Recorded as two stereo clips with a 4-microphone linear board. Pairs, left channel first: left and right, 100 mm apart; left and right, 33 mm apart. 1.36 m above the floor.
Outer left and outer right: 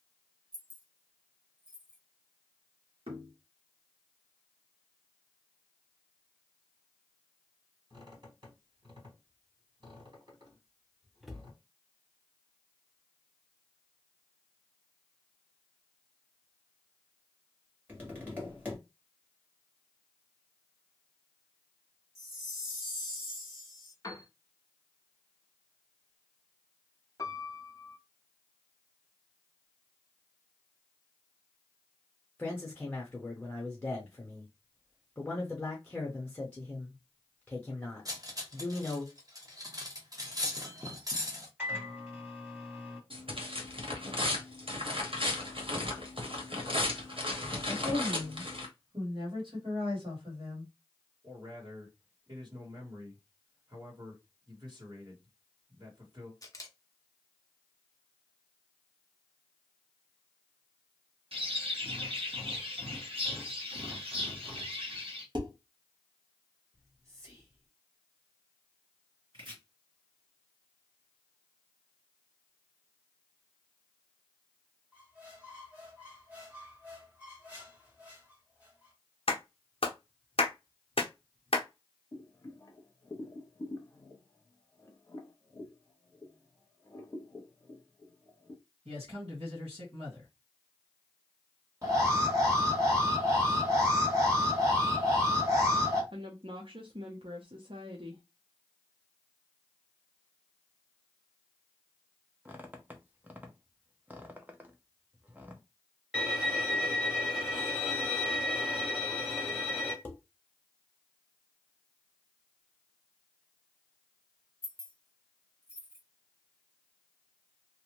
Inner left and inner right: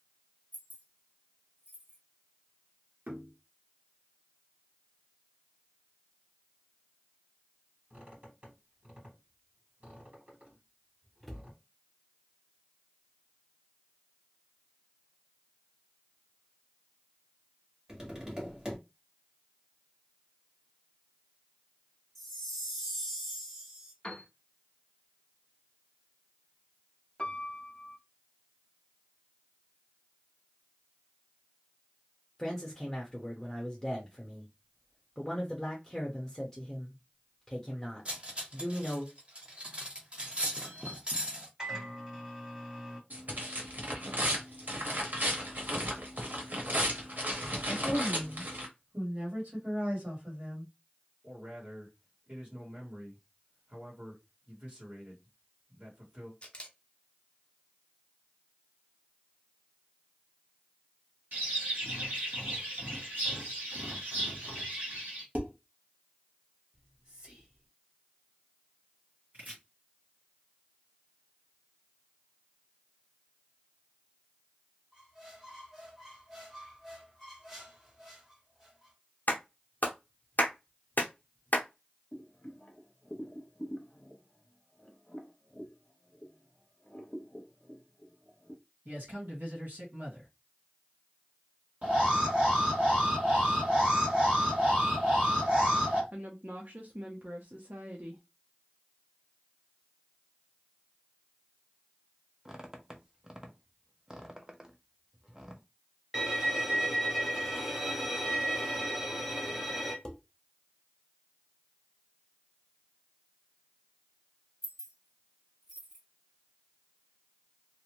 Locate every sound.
0.5 s keys jangling: 45° right (ahead or behind), 0.9 m; by 2.0 s 40° right (ahead or behind), 1.3 m
3.1 s knocking: 60° right (ahead or behind), 1.3 m
7.9 s a squeak: 45° right (ahead or behind), 2.0 m
11.2 s a cupboard door: centre (ahead or behind), 0.5 m
17.9 s tapping: 20° right (ahead or behind), 1.5 m
22.1 s a chime: 5° right (ahead or behind), 1.3 m
24.0 s a piano: 30° left (ahead or behind), 1.2 m
27.2 s a piano: 35° left (ahead or behind), 0.6 m
32.4 s a man speaking: 15° left (ahead or behind), 0.7 m
38.0 s cutlery clinking: 35° right (ahead or behind), 0.9 m
41.6 s a microwave: 15° right (ahead or behind), 1.4 m
43.1 s tearing paper: 65° right (ahead or behind), 0.9 m
47.7 s a woman speaking: 55° right (ahead or behind), 1.5 m
51.2 s a man speaking: 45° right (ahead or behind), 1.4 m
56.4 s a camera shutter: 35° left (ahead or behind), 0.6 m
61.3 s a bird: 65° right (ahead or behind), 1.2 m
65.3 s dishes clattering: 50° right (ahead or behind), 1.1 m
66.7 s whispering: 30° right (ahead or behind), 1.4 m
69.3 s chopping: 55° right (ahead or behind), 2.0 m
74.9 s a squeak: 15° right (ahead or behind), 1.1 m
79.3 s a clap: 70° left (ahead or behind), 0.6 m
82.1 s boiling: 30° left (ahead or behind), 0.6 m
88.8 s a man speaking: 70° right (ahead or behind), 1.7 m
91.8 s an alarm: 35° right (ahead or behind), 1.7 m
96.1 s a woman speaking: 60° right (ahead or behind), 0.5 m
102.5 s a squeak: 15° right (ahead or behind), 0.5 m
106.1 s a violin: 10° right (ahead or behind), 1.1 m
110.0 s dishes clattering: 15° left (ahead or behind), 0.7 m
114.6 s keys jangling: 15° right (ahead or behind), 1.5 m